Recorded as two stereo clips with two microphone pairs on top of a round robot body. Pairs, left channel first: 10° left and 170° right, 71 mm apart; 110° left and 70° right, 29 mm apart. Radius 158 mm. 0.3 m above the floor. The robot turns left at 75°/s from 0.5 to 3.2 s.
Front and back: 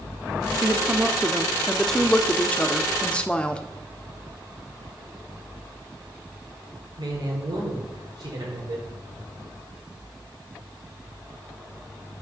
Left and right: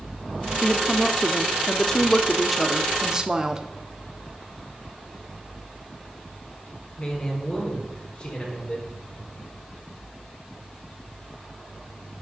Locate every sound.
0.6 s a woman speaking: 165° left, 0.9 m; by 3.6 s 30° right, 0.9 m
7.0 s a man speaking: 165° left, 5.5 m